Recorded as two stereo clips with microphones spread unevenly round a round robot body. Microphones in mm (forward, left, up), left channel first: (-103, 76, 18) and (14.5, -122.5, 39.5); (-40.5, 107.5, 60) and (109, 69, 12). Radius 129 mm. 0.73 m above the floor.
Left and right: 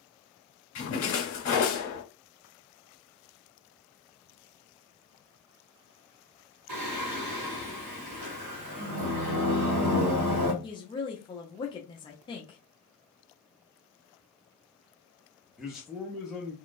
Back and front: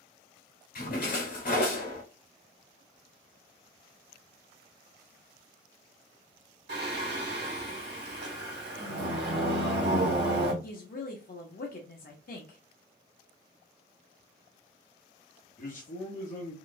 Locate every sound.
0.8 s a splash: 145° left, 1.9 m
6.7 s singing: 40° right, 1.3 m
10.6 s a woman speaking: 170° left, 0.7 m
15.6 s a man speaking: 155° right, 0.8 m